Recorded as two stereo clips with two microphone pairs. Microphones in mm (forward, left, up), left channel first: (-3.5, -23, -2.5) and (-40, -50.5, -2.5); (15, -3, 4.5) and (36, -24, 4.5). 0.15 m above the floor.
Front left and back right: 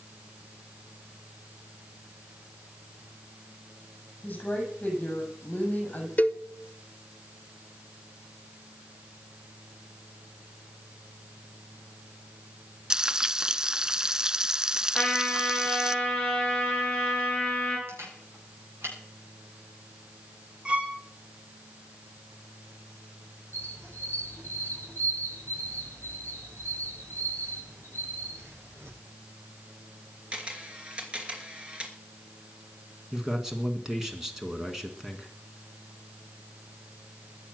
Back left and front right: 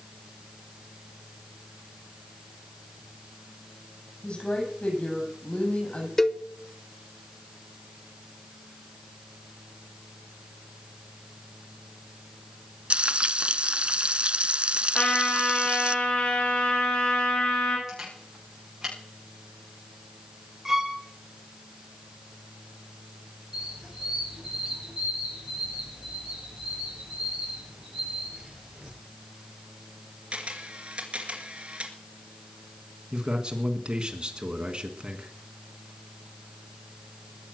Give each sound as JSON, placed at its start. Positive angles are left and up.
{"t": 4.2, "sound": "a woman speaking", "azimuth_deg": 95, "distance_m": 5.5}
{"t": 6.2, "sound": "a cowbell", "azimuth_deg": 70, "distance_m": 0.7}
{"t": 12.9, "sound": "frying", "azimuth_deg": -75, "distance_m": 0.5}
{"t": 14.9, "sound": "a trumpet", "azimuth_deg": 110, "distance_m": 6.0}
{"t": 17.9, "sound": "a camera shutter", "azimuth_deg": -115, "distance_m": 8.5}
{"t": 20.6, "sound": "a violin", "azimuth_deg": -110, "distance_m": 1.6}
{"t": 23.5, "sound": "a squeak", "azimuth_deg": -125, "distance_m": 7.0}
{"t": 30.3, "sound": "a camera shutter", "azimuth_deg": -85, "distance_m": 2.5}
{"t": 33.1, "sound": "a man speaking", "azimuth_deg": -75, "distance_m": 1.7}